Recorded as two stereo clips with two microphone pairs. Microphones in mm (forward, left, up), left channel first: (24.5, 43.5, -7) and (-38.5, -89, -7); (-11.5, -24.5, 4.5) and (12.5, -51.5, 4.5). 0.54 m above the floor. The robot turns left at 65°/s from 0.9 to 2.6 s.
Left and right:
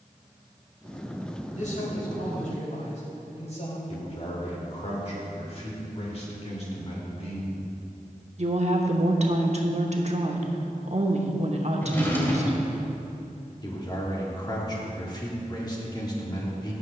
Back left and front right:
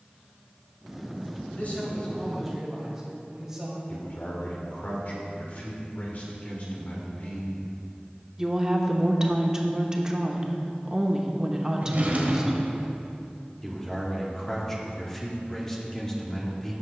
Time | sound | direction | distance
1.5 | a man speaking | 95° left | 2.5 m
3.9 | a man speaking | 100° left | 1.5 m
8.4 | a woman speaking | 115° right | 1.0 m
11.8 | a drawer | 10° right | 1.2 m
13.6 | a man speaking | 60° left | 1.3 m